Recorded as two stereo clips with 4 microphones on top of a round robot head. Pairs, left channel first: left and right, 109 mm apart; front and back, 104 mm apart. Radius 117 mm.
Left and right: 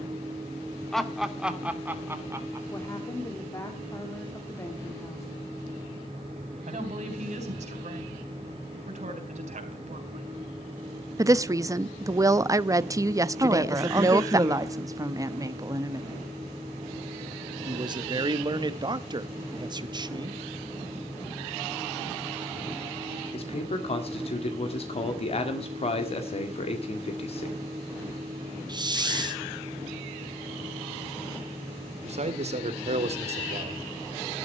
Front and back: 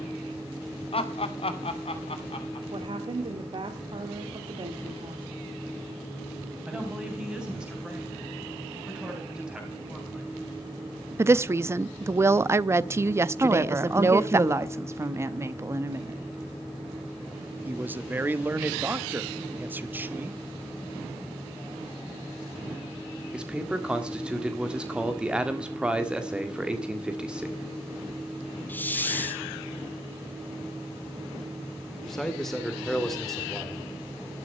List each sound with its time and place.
0.9 s laughter: 5° left, 2.5 m; by 2.6 s 30° right, 3 m
2.7 s a woman speaking: 155° left, 2 m
6.7 s a woman speaking: 95° right, 4 m
11.2 s a woman speaking: 130° right, 0.6 m
13.4 s a woman speaking: 130° right, 1.3 m
17.6 s a man speaking: 115° right, 0.9 m
23.3 s a man speaking: 105° left, 1.8 m
28.7 s a hiss: 65° right, 1.4 m
32.0 s a man speaking: 85° right, 2 m